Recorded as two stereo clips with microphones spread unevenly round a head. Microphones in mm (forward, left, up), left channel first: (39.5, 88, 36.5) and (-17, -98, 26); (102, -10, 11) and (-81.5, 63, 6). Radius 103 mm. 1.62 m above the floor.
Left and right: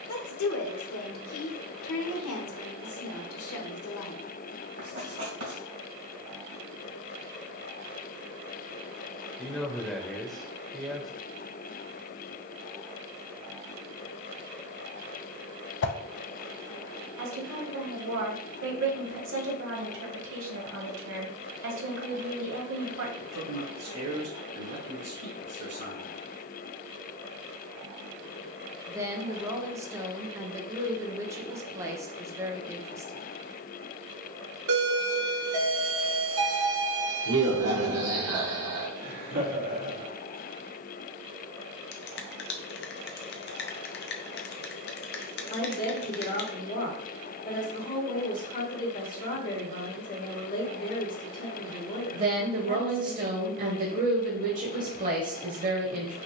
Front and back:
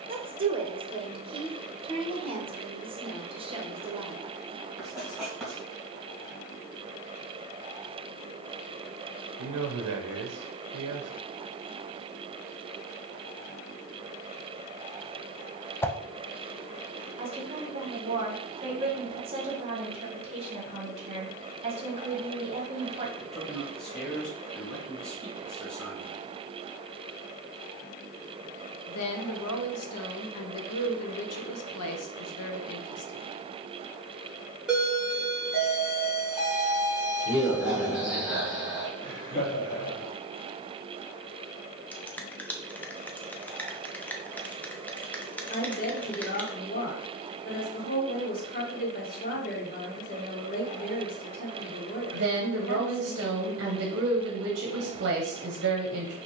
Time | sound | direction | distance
0.1 | a woman speaking | 95° left | 1.1 m
4.8 | writing | 110° right | 2.5 m
9.4 | a man speaking | 160° left | 0.6 m
15.8 | a whoosh | 55° left | 0.6 m
17.2 | a woman speaking | 135° right | 1.2 m
23.2 | a man speaking | 110° right | 2 m
28.9 | a woman speaking | 30° right | 0.8 m
34.7 | a doorbell | 115° right | 1.1 m
39.0 | laughter | 90° right | 2.5 m
41.9 | a finger snap | 60° left | 0.6 m
45.5 | a woman speaking | 25° left | 1.7 m
52.1 | a woman speaking | 160° right | 0.8 m